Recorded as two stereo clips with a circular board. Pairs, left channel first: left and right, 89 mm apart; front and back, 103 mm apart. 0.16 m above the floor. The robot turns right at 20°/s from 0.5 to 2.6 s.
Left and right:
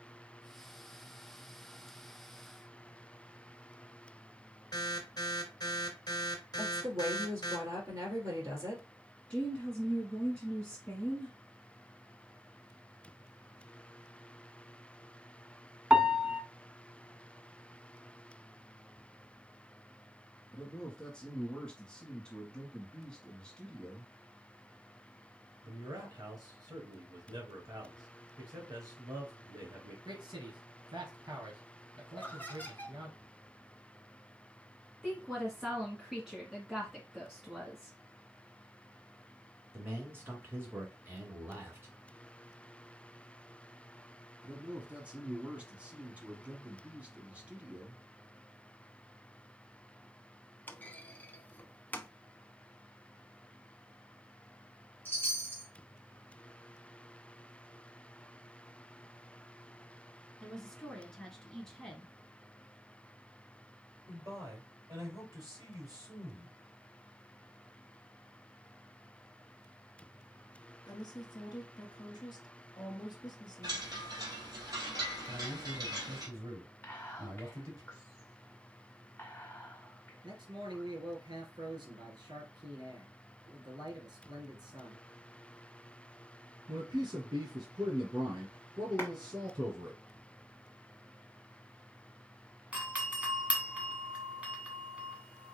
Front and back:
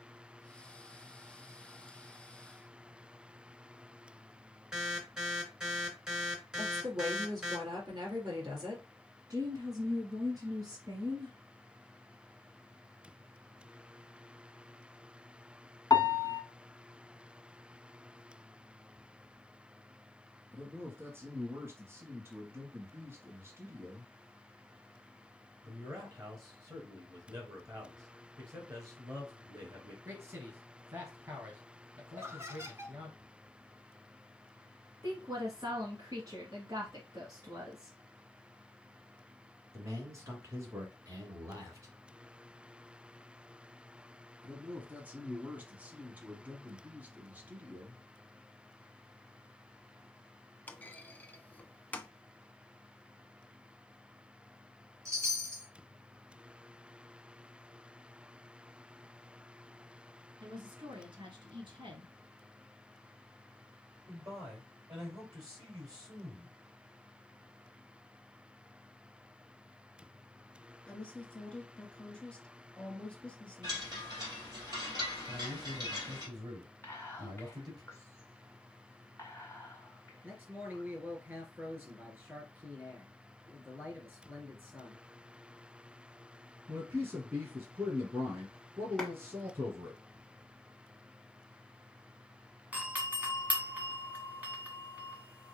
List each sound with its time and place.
4.7 s an alarm: 100° left, 2 m
6.6 s a woman speaking: 135° right, 2.5 m
9.3 s a woman speaking: 160° left, 1.3 m
15.9 s a piano: 10° right, 0.6 m
20.5 s a man speaking: 155° left, 1.3 m
25.6 s a man speaking: 125° right, 2.5 m
30.1 s a man speaking: 120° right, 2.5 m
32.1 s laughter: 140° left, 1.3 m
35.0 s a woman speaking: 170° right, 1.3 m
39.7 s a man speaking: 140° right, 2 m
44.4 s a man speaking: 135° right, 1.1 m
50.7 s a clunk: 55° left, 0.5 m
55.0 s a chime: 140° left, 1.8 m
60.4 s a woman speaking: 175° left, 1.9 m
64.1 s a man speaking: 130° right, 3.5 m
70.9 s a woman speaking: 80° left, 1.7 m
73.6 s a chime: 130° right, 3 m
75.3 s a man speaking: 135° right, 3.5 m
76.8 s whispering: 50° left, 1.8 m
80.2 s a man speaking: 110° right, 2.5 m
86.7 s a man speaking: 115° right, 2.5 m
89.0 s a clap: 80° left, 1.4 m
92.7 s a doorbell: 140° right, 1.6 m